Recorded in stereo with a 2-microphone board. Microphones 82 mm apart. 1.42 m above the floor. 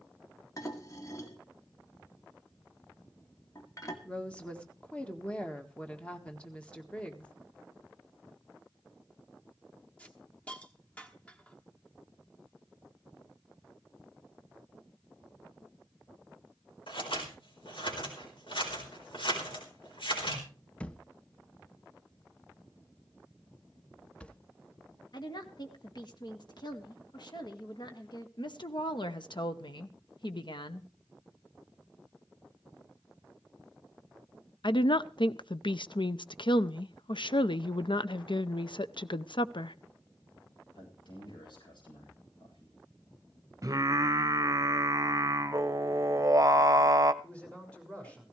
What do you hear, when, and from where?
0.6 s dishes clattering: 40° left (ahead or behind), 1.8 m
4.0 s a woman speaking: 15° left (ahead or behind), 1.7 m
10.0 s a hiss: 15° left (ahead or behind), 1.3 m
16.9 s scissors: 85° left, 4.5 m
20.8 s a thud: 15° left (ahead or behind), 0.7 m
25.1 s a woman speaking: 60° left (ahead or behind), 2.0 m
28.4 s a woman speaking: 70° left (ahead or behind), 1.1 m
34.6 s a woman speaking: 75° left (ahead or behind), 0.6 m
40.8 s a man speaking: 70° left (ahead or behind), 9.5 m
43.6 s singing: 45° right (ahead or behind), 0.7 m
47.2 s a man speaking: 15° left (ahead or behind), 6 m